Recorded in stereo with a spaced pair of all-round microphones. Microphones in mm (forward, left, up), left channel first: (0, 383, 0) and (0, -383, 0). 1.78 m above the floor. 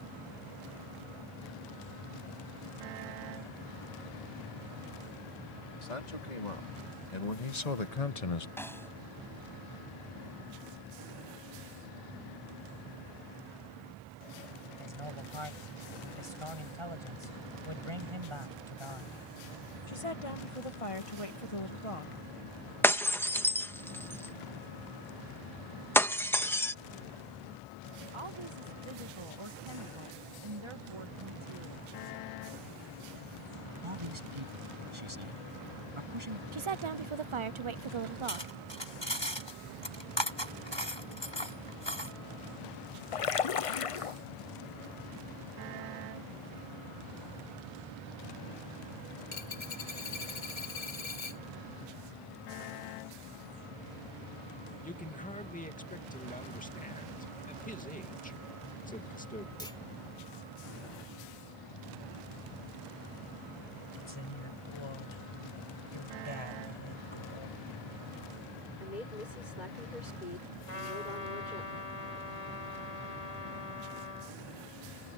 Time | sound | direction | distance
5.8 | a man speaking | 65° left (ahead or behind) | ?
8.6 | a snare drum | 5° left (ahead or behind) | ?
14.8 | a man speaking | 35° right (ahead or behind) | ?
19.9 | a woman speaking | 45° left (ahead or behind) | ?
22.8 | breaking glass | 5° left (ahead or behind) | ?
28.1 | a woman speaking | 35° right (ahead or behind) | ?
33.8 | a man speaking | 40° right (ahead or behind) | ?
36.5 | a woman speaking | 45° right (ahead or behind) | ?
38.3 | cutlery clinking | 35° left (ahead or behind) | ?
43.1 | a splash | 50° left (ahead or behind) | ?
49.3 | a dropped coin | 75° left (ahead or behind) | ?
54.8 | a man speaking | 10° left (ahead or behind) | ?
59.6 | a clunk | 5° left (ahead or behind) | ?
64.0 | a woman speaking | 35° left (ahead or behind) | ?
68.8 | a woman speaking | 80° left | ?
70.7 | a trumpet | 55° left (ahead or behind) | ?